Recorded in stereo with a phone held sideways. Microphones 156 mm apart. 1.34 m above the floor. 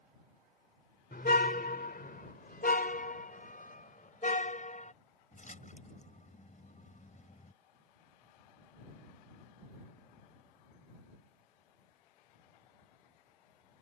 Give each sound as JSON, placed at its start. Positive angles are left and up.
{"t": 1.1, "sound": "a car horn", "side_deg": 75}
{"t": 5.3, "sound": "a splash", "side_deg": 50}